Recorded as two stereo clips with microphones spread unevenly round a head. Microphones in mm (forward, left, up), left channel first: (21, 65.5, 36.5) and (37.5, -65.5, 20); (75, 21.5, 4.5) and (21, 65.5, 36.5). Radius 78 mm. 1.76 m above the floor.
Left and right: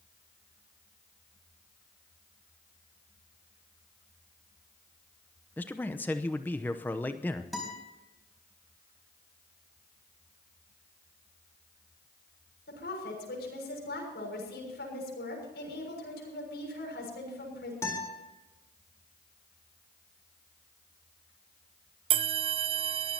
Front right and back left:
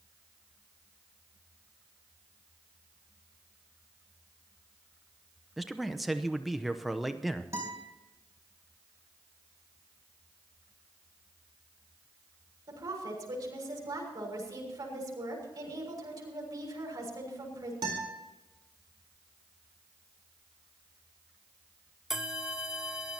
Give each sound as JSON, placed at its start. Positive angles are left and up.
{"t": 5.6, "sound": "a man speaking", "azimuth_deg": 145, "distance_m": 0.7}
{"t": 7.5, "sound": "a guitar", "azimuth_deg": 180, "distance_m": 3.0}
{"t": 12.7, "sound": "a woman speaking", "azimuth_deg": 115, "distance_m": 6.5}
{"t": 17.8, "sound": "a guitar", "azimuth_deg": 170, "distance_m": 4.0}
{"t": 22.1, "sound": "a bell", "azimuth_deg": -140, "distance_m": 0.7}